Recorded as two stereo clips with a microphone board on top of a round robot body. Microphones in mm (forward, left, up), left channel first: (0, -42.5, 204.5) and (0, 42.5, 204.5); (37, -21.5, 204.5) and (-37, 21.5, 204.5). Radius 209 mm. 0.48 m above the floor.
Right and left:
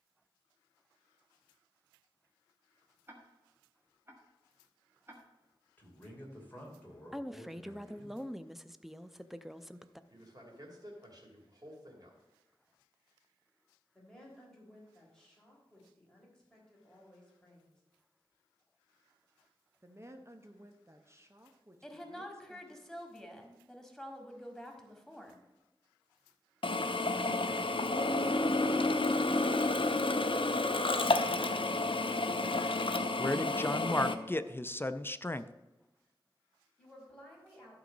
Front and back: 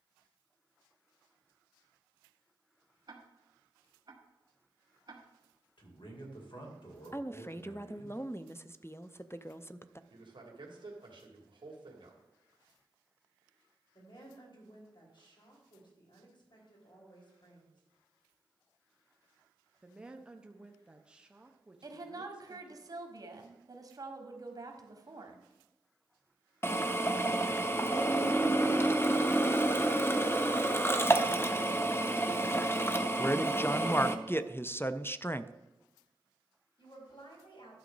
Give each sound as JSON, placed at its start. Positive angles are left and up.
{"t": 3.1, "sound": "ticking", "azimuth_deg": 145, "distance_m": 1.9}
{"t": 5.8, "sound": "a man speaking", "azimuth_deg": -25, "distance_m": 3.0}
{"t": 7.1, "sound": "a woman speaking", "azimuth_deg": 5, "distance_m": 0.7}
{"t": 10.1, "sound": "a man speaking", "azimuth_deg": 135, "distance_m": 2.5}
{"t": 13.9, "sound": "a woman speaking", "azimuth_deg": -10, "distance_m": 3.5}
{"t": 19.8, "sound": "a woman speaking", "azimuth_deg": 80, "distance_m": 1.1}
{"t": 21.8, "sound": "a woman speaking", "azimuth_deg": -175, "distance_m": 1.9}
{"t": 26.6, "sound": "a drill", "azimuth_deg": -90, "distance_m": 0.8}
{"t": 33.2, "sound": "a man speaking", "azimuth_deg": -60, "distance_m": 0.7}
{"t": 36.8, "sound": "a woman speaking", "azimuth_deg": -15, "distance_m": 4.0}